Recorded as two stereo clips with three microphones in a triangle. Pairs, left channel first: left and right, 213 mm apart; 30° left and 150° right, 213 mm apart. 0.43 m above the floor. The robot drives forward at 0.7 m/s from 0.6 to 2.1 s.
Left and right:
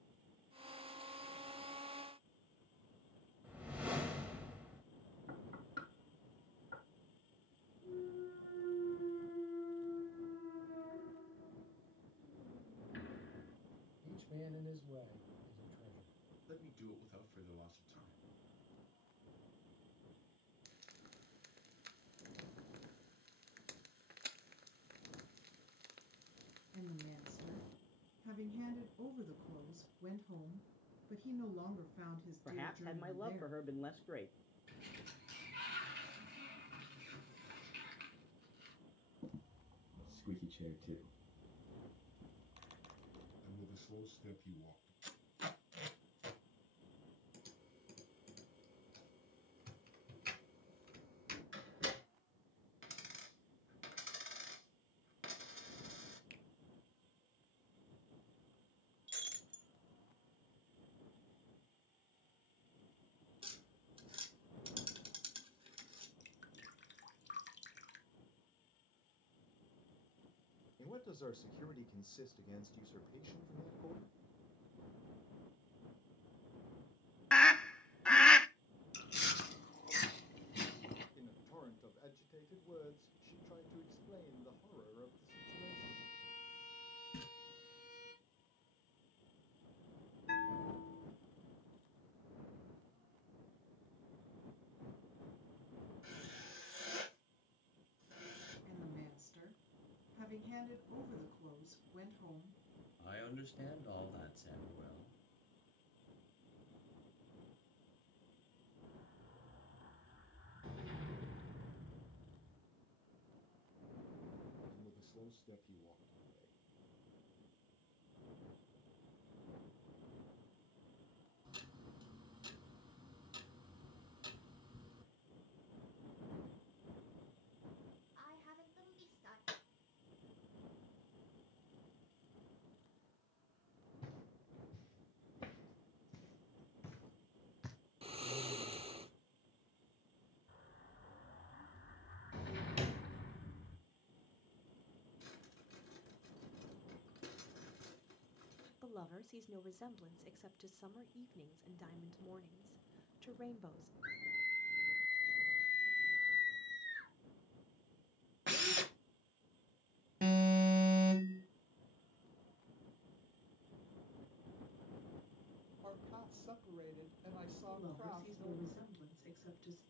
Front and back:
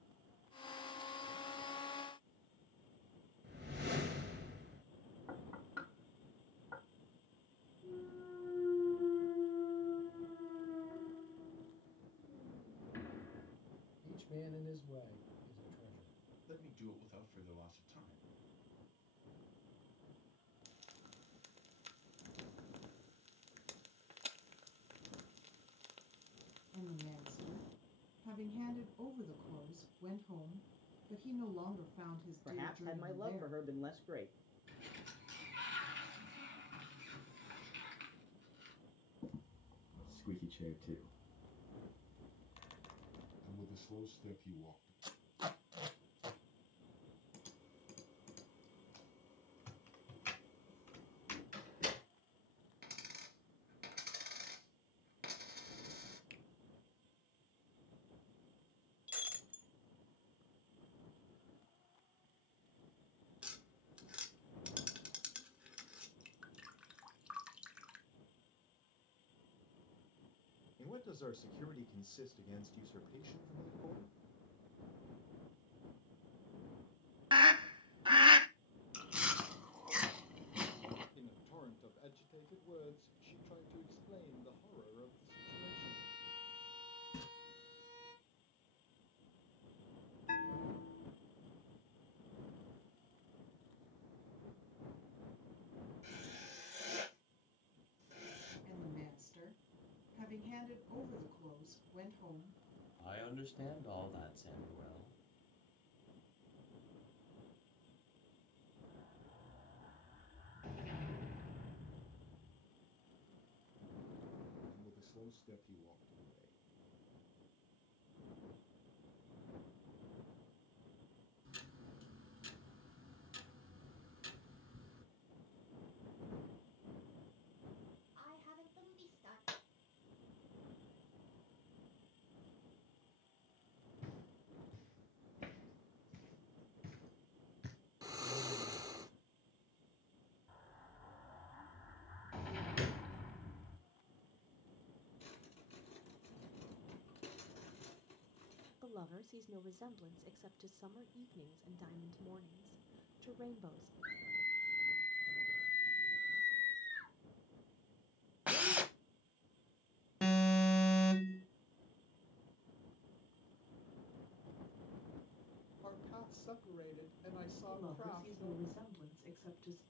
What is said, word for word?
Each man in his way is a treasure. Let me do it without further loss of time. And the master, having handed over the clothes, went home, but he no longer found his dear Perhaps had my love there. for her been less great. Squeaky chair too. And with a slow step he walked. In what does our security consist against usurpation from the court? In a torrent of agitated words, she tried to explain the horror of the situation. And the master, having handed over the clothes, went home. I understand all that, Samuel. And with a slow step he walked away. I haven't the least idea. The lover sees no resemblance except to summer evenings and diamond mornings, to rainbows Our paths separated, and I saw the craft. The lover sees no resemblance except to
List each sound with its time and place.
3.4 s a whoosh: 175° right, 1.8 m
5.3 s knocking: 70° right, 3.5 m
7.8 s a clunk: 105° left, 2 m
14.0 s a man speaking: 35° right, 1.9 m
16.5 s a man speaking: 100° right, 3 m
20.6 s frying: 100° right, 0.6 m
26.7 s a woman speaking: 90° right, 3.5 m
32.5 s a man speaking: 165° left, 0.9 m
34.7 s a sliding door: 120° right, 2.5 m
39.2 s a squeak: 35° right, 2.0 m
43.4 s a man speaking: 95° left, 3 m
45.0 s tape being pulled: 80° right, 1.1 m
47.3 s typing on a keyboard: 50° right, 2 m
51.5 s a door slam: 100° right, 3.5 m
52.8 s a dropped coin: 105° right, 1.1 m
56.3 s a finger snap: 120° right, 0.9 m
59.1 s breaking glass: 70° right, 0.8 m
63.4 s tapping: 75° right, 1.5 m
66.2 s dripping: 125° left, 0.9 m
70.8 s a man speaking: 60° left, 1.3 m
77.3 s a scream: 170° left, 0.8 m
78.9 s chewing: 125° left, 1.3 m
81.2 s a man speaking: 35° left, 1.1 m
85.3 s a violin: 140° left, 3 m
87.1 s a splash: 105° left, 1.6 m
90.3 s a bell: 70° left, 0.6 m
96.0 s writing: 95° right, 3 m
98.7 s a woman speaking: 105° right, 4 m
103.0 s a man speaking: 90° left, 1.8 m
108.8 s an explosion: 100° right, 4 m
114.7 s a man speaking: 65° left, 1.4 m
121.5 s ticking: 160° right, 1.0 m
128.2 s a woman speaking: 95° right, 1.6 m
129.5 s a clap: 105° left, 3 m
134.0 s footsteps: 155° left, 3 m; by 137.8 s 175° right, 1.1 m
138.0 s snoring: 100° right, 0.6 m
140.5 s an explosion: 115° left, 4 m
142.8 s a thud: 150° right, 1.1 m
145.2 s a drawer: 90° left, 1.6 m
148.8 s a woman speaking: 175° right, 0.8 m
154.0 s a scream: 110° left, 2.5 m
158.5 s a drill: 65° right, 1.2 m
160.2 s an alarm: 55° right, 1.7 m
165.8 s a woman speaking: 30° right, 1.4 m
167.7 s a woman speaking: 110° left, 3 m